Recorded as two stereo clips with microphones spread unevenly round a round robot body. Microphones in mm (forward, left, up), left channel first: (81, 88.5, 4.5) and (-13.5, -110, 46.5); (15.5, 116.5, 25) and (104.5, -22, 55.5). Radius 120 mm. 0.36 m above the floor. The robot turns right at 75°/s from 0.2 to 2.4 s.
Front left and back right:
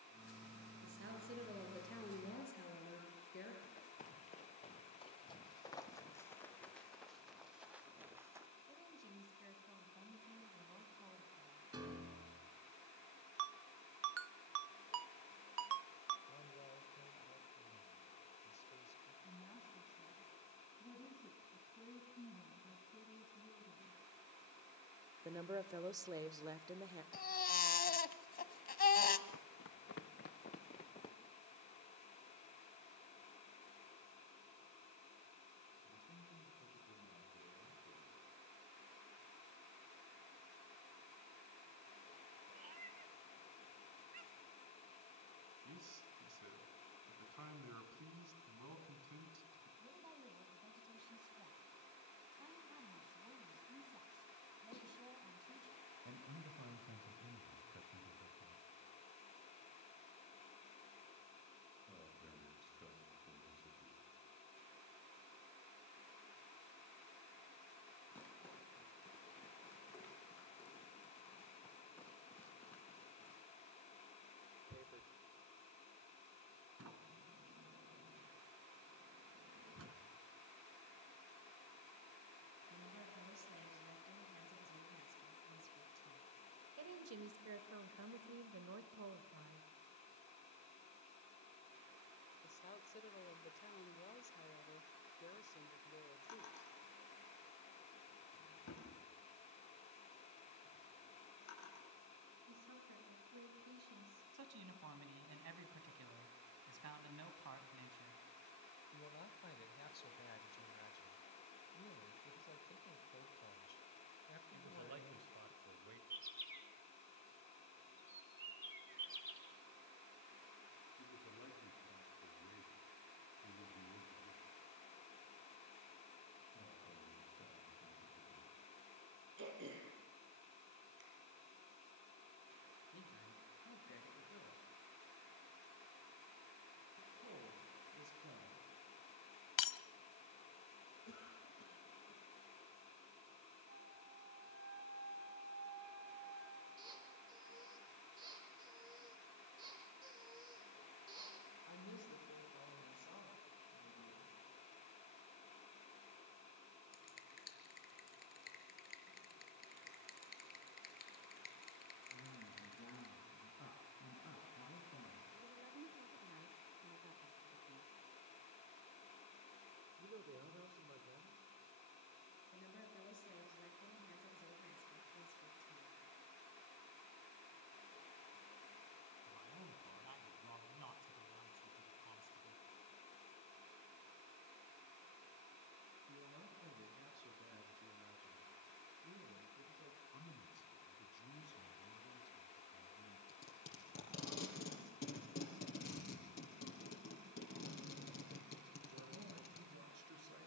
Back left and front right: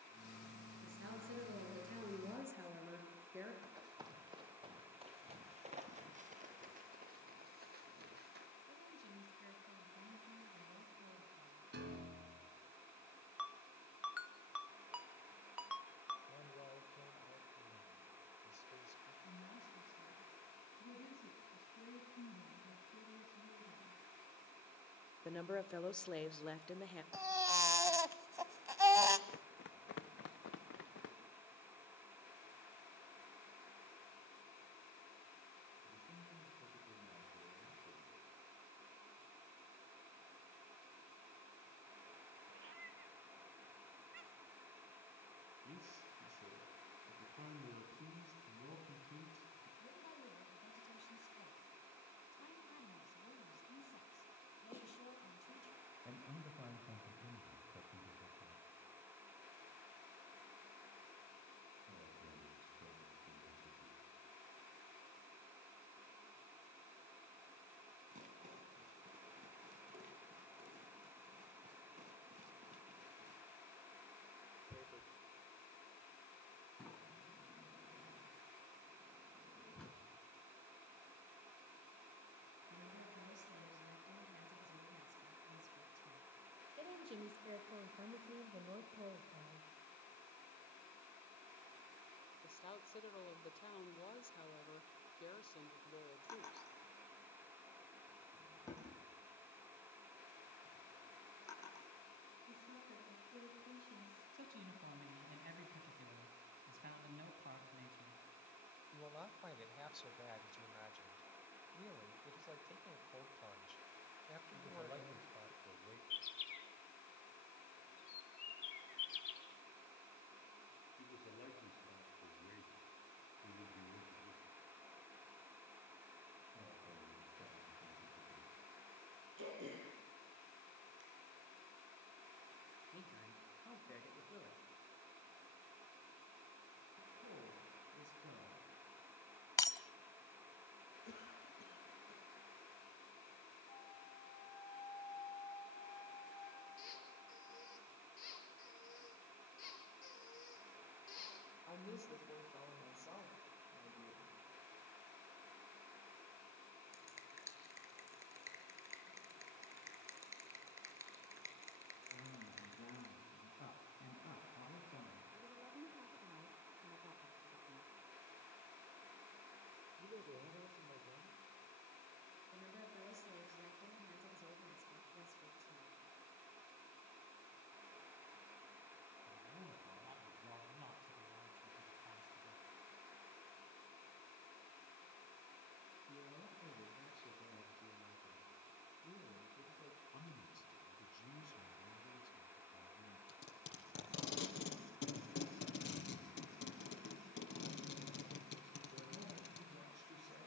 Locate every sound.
0.8 s a woman speaking: 100° right, 6.5 m; by 3.5 s 20° left, 6.5 m
3.6 s running footsteps: 10° left, 4 m; by 8.5 s 40° right, 4 m
8.7 s a woman speaking: 35° right, 3.5 m
11.7 s a piano: 40° right, 4 m
13.4 s a ringtone: 145° right, 0.8 m
16.3 s a man speaking: 105° left, 2.0 m
19.2 s a woman speaking: 140° left, 3.5 m
25.2 s a woman speaking: 170° left, 0.8 m
27.1 s a baby crying: 20° left, 1.4 m
29.3 s running footsteps: 90° left, 1.5 m; by 31.2 s 140° left, 2.5 m
35.8 s a man speaking: 20° left, 8 m
42.5 s a cat meowing: 60° right, 1.1 m
45.6 s a man speaking: 120° right, 4 m
49.8 s a woman speaking: 170° left, 2.5 m
54.7 s a snare drum: 20° left, 6.5 m
56.0 s a man speaking: 140° right, 2 m
61.9 s a man speaking: 25° right, 7.5 m
68.1 s a rattle: 15° right, 4.5 m
74.7 s tearing paper: 140° right, 0.6 m
76.8 s a sliding door: 150° right, 3 m
82.7 s a woman speaking: 85° right, 3.5 m
86.8 s a woman speaking: 120° right, 1.4 m
92.4 s a woman speaking: 95° left, 1.1 m
96.3 s a drawer: 50° left, 9 m
102.5 s a woman speaking: 110° right, 7.5 m
104.3 s a man speaking: 105° right, 2.5 m
108.9 s a man speaking: 35° left, 1.8 m
114.5 s a man speaking: 135° right, 2 m
116.1 s a bird: 165° left, 3.5 m
121.0 s a man speaking: 95° left, 6 m
126.5 s a man speaking: 20° left, 10 m
129.4 s throat clearing: 80° right, 8 m
132.9 s a man speaking: 50° left, 6 m
137.0 s a woman speaking: 85° right, 6 m
139.6 s breaking glass: 55° left, 1.1 m
141.1 s a cough: 95° left, 6.5 m
143.7 s a flute: 165° right, 8.5 m
146.8 s a squeak: 170° left, 4.5 m
151.7 s a woman speaking: 50° left, 9.5 m
156.9 s a finger snap: 15° left, 5 m
162.1 s a man speaking: 100° left, 5 m
165.3 s a woman speaking: 130° right, 1.0 m
170.0 s a man speaking: 95° right, 1.7 m
172.5 s a woman speaking: 15° left, 6.5 m
179.3 s a man speaking: 130° right, 3.5 m
186.1 s a man speaking: 155° right, 4.5 m
190.1 s a man speaking: 100° left, 3.5 m
193.3 s tape being pulled: 115° left, 5.5 m
198.9 s a man speaking: 95° right, 8 m